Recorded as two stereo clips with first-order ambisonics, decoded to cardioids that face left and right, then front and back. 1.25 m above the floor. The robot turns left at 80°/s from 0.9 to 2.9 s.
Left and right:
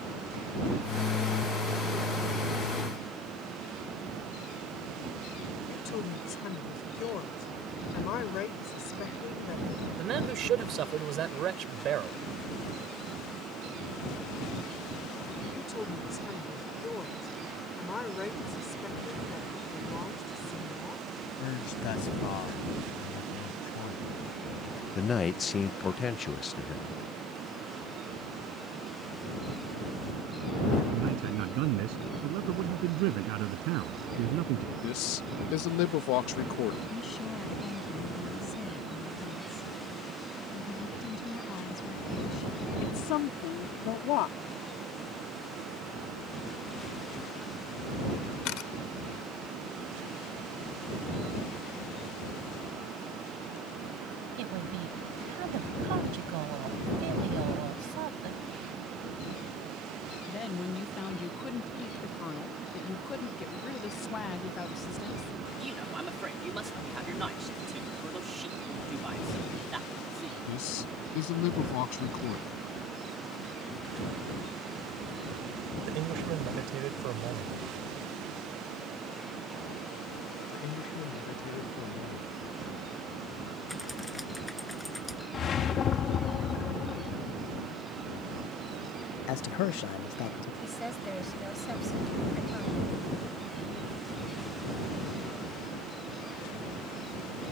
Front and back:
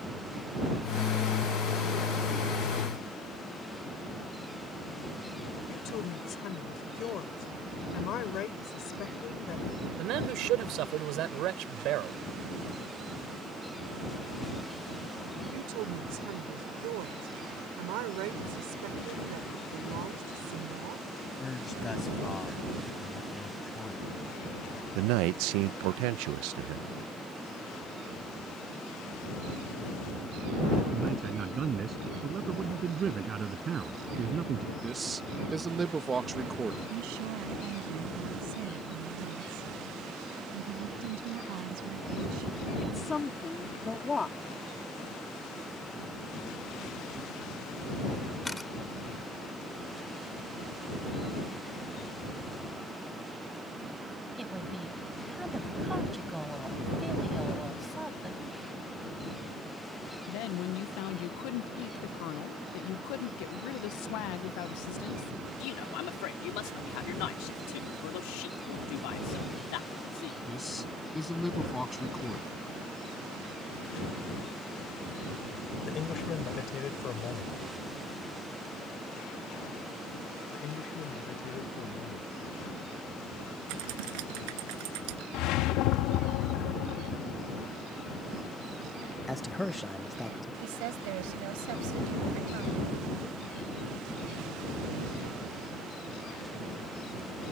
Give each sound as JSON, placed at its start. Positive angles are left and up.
{"t": 5.7, "sound": "a woman speaking", "azimuth_deg": 50}
{"t": 10.0, "sound": "a man speaking", "azimuth_deg": -140}
{"t": 15.5, "sound": "a woman speaking", "azimuth_deg": 165}
{"t": 21.4, "sound": "a man speaking", "azimuth_deg": 75}
{"t": 24.9, "sound": "a man speaking", "azimuth_deg": 160}
{"t": 30.9, "sound": "a man speaking", "azimuth_deg": -115}
{"t": 34.8, "sound": "a man speaking", "azimuth_deg": 110}
{"t": 36.9, "sound": "a woman speaking", "azimuth_deg": 160}
{"t": 42.8, "sound": "a woman speaking", "azimuth_deg": 75}
{"t": 48.5, "sound": "a camera shutter", "azimuth_deg": 80}
{"t": 54.4, "sound": "a woman speaking", "azimuth_deg": -95}
{"t": 60.3, "sound": "a woman speaking", "azimuth_deg": 25}
{"t": 65.6, "sound": "a man speaking", "azimuth_deg": -15}
{"t": 70.5, "sound": "a man speaking", "azimuth_deg": 85}
{"t": 75.8, "sound": "a man speaking", "azimuth_deg": -55}
{"t": 80.5, "sound": "a man speaking", "azimuth_deg": 55}
{"t": 83.7, "sound": "typing on a keyboard", "azimuth_deg": 175}
{"t": 85.3, "sound": "a whoosh", "azimuth_deg": 30}
{"t": 89.3, "sound": "a man speaking", "azimuth_deg": 85}
{"t": 90.6, "sound": "a woman speaking", "azimuth_deg": 180}